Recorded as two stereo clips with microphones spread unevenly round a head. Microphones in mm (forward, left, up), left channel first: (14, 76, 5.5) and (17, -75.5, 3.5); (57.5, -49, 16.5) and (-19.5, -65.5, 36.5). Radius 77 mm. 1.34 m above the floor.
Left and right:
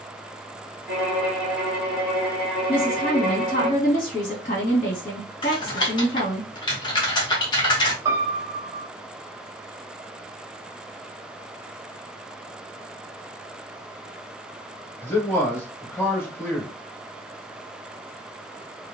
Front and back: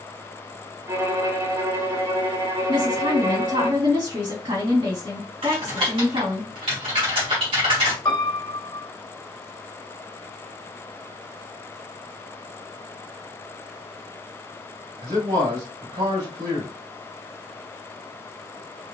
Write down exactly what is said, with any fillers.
Missus Hammerman taught her the mysteries of cutting and basting, backstitching and sewing. As it was, the cars cleared.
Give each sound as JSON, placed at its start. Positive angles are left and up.
{"t": 0.9, "sound": "a violin", "azimuth_deg": -175, "distance_m": 1.4}
{"t": 2.7, "sound": "a woman speaking", "azimuth_deg": 145, "distance_m": 1.8}
{"t": 5.4, "sound": "typing on a keyboard", "azimuth_deg": 155, "distance_m": 0.9}
{"t": 8.1, "sound": "a piano", "azimuth_deg": -20, "distance_m": 1.2}
{"t": 15.0, "sound": "a man speaking", "azimuth_deg": 165, "distance_m": 1.5}